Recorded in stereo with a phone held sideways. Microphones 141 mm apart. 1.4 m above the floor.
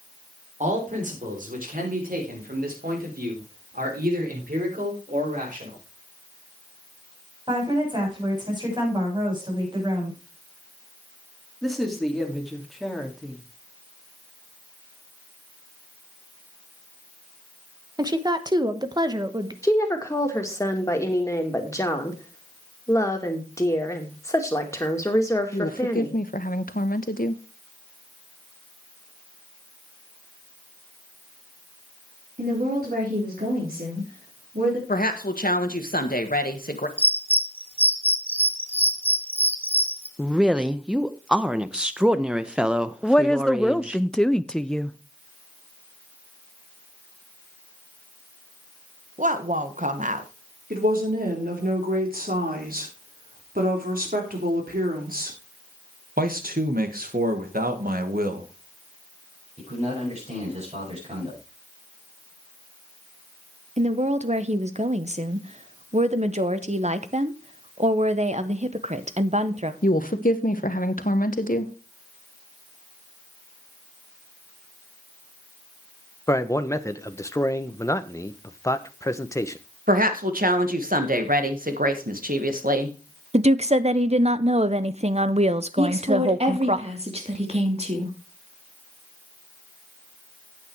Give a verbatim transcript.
All principles which can be taken from this point of view are either empirical or rational. Five minutes afterwards, Mister Dunbar rose to leave the room. This is the image of charity. And she thought, too, of the pleasure it would be. She never called her son by any name but John. Love and dear and such like terms were reserved for Fanny. Forgive me for having tormented you. In the world where he was going soon, were the... Perhaps we'll challenge you someday, Ready? said Grace. Really, you are an extraordinary fellow. What has the world age. been doing to you? What won't come out? It was an inn of no great size, but of respectable appearance. Twice two makes four without my will. He could not understand his father's conduct. In the world where he was going soon, were the majority like them, or were they of the hypocrite and Bunthrope? You will forgive me for having tormented you? Describe one method of destroying monotony of thought presentation. Perhaps we'll challenge you someday, Ready, said Grace mischievously. The Duke said that he did not know of anything on wheels going to Holcombe Cross. He explored every passage that he came to.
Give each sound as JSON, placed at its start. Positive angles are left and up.
{"t": 0.6, "sound": "a man speaking", "side_deg": -60, "distance_m": 4.0}
{"t": 7.5, "sound": "a woman speaking", "side_deg": -30, "distance_m": 6.5}
{"t": 11.6, "sound": "a man speaking", "side_deg": 0, "distance_m": 3.0}
{"t": 18.0, "sound": "a woman speaking", "side_deg": -30, "distance_m": 1.1}
{"t": 19.6, "sound": "a woman speaking", "side_deg": 20, "distance_m": 2.0}
{"t": 25.5, "sound": "a woman speaking", "side_deg": 75, "distance_m": 0.9}
{"t": 32.4, "sound": "a woman speaking", "side_deg": -85, "distance_m": 4.0}
{"t": 34.9, "sound": "a woman speaking", "side_deg": 80, "distance_m": 1.5}
{"t": 37.0, "sound": "a bird", "side_deg": -40, "distance_m": 1.0}
{"t": 40.2, "sound": "a woman speaking", "side_deg": -5, "distance_m": 0.7}
{"t": 43.0, "sound": "a woman speaking", "side_deg": 5, "distance_m": 0.6}
{"t": 49.2, "sound": "a woman speaking", "side_deg": -60, "distance_m": 1.5}
{"t": 50.7, "sound": "a woman speaking", "side_deg": -85, "distance_m": 3.5}
{"t": 56.2, "sound": "a man speaking", "side_deg": -85, "distance_m": 1.6}
{"t": 59.6, "sound": "a man speaking", "side_deg": -50, "distance_m": 6.5}
{"t": 63.8, "sound": "a woman speaking", "side_deg": -50, "distance_m": 1.0}
{"t": 69.8, "sound": "a woman speaking", "side_deg": 70, "distance_m": 1.2}
{"t": 76.3, "sound": "a man speaking", "side_deg": 20, "distance_m": 1.0}
{"t": 79.9, "sound": "a woman speaking", "side_deg": -75, "distance_m": 1.7}
{"t": 83.3, "sound": "a woman speaking", "side_deg": -50, "distance_m": 0.6}
{"t": 85.8, "sound": "a woman speaking", "side_deg": -45, "distance_m": 2.5}